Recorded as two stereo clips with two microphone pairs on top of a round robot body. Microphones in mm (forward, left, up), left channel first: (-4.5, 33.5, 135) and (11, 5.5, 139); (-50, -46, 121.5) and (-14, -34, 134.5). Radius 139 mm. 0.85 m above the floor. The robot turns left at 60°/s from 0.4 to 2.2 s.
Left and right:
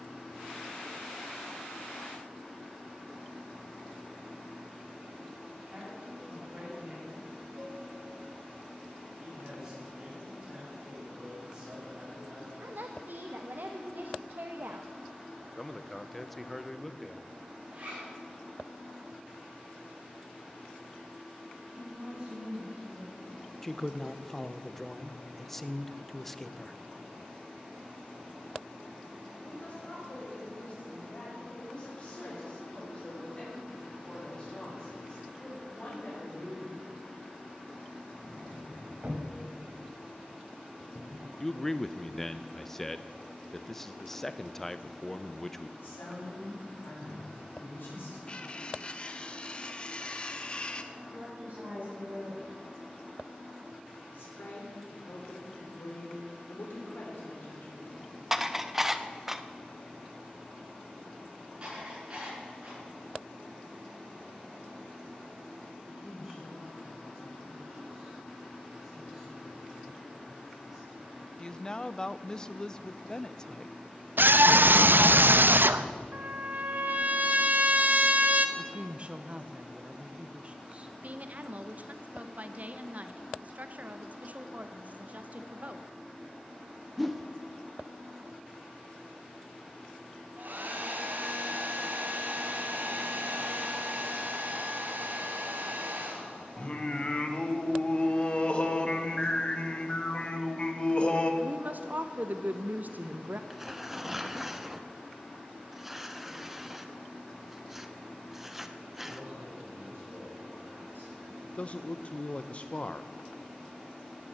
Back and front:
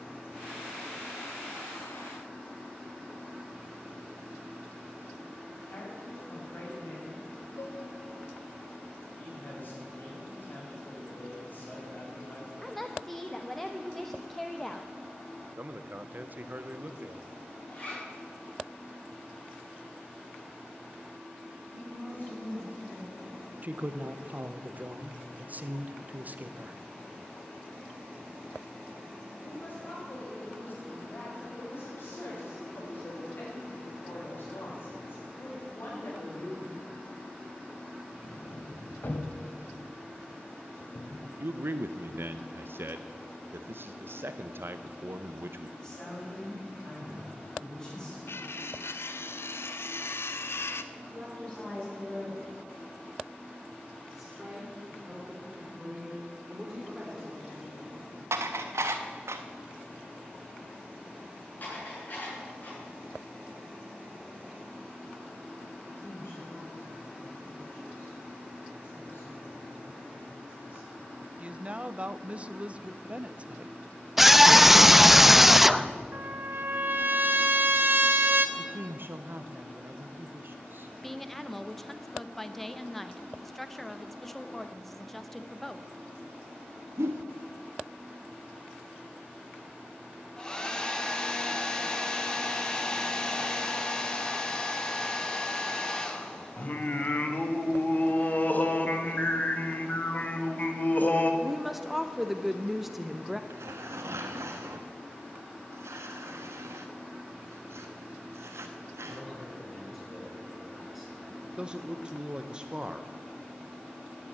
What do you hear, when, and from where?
5.7 s a woman speaking: 130° right, 5.5 m
7.6 s dishes clattering: 160° right, 1.8 m
9.2 s a man speaking: 125° right, 7.5 m
12.6 s a woman speaking: 85° right, 0.9 m
15.6 s a man speaking: 50° left, 0.9 m
17.7 s a zipper: 110° right, 5.5 m
21.7 s a woman speaking: 125° right, 7.5 m
23.6 s a man speaking: 60° left, 1.0 m
29.4 s a woman speaking: 170° left, 5.5 m
31.6 s a woman speaking: straight behind, 5 m
38.2 s a sliding door: 110° right, 0.9 m
41.4 s a man speaking: 45° left, 0.6 m
45.8 s a man speaking: 125° left, 8.5 m
48.3 s cutlery clinking: straight behind, 0.9 m
50.9 s a woman speaking: 100° right, 8.5 m
54.1 s a woman speaking: 105° left, 3 m
58.3 s dishes clattering: 20° left, 0.6 m
61.6 s dishes clattering: 120° right, 7.5 m
65.8 s a woman speaking: 145° right, 7.5 m
71.4 s a woman speaking: 85° left, 0.6 m
74.2 s a scream: 75° right, 0.8 m
76.1 s a trumpet: 20° right, 1.1 m
78.6 s a woman speaking: 10° right, 0.8 m
81.0 s a woman speaking: 95° right, 0.9 m
87.0 s a whoosh: 30° left, 0.7 m
90.4 s a hair dryer: 95° right, 1.8 m
96.6 s singing: 170° left, 1.6 m
101.4 s a woman speaking: 85° right, 0.8 m
103.5 s tearing paper: 25° left, 0.9 m
109.1 s a man speaking: 75° right, 7.5 m
111.4 s a man speaking: 95° left, 0.7 m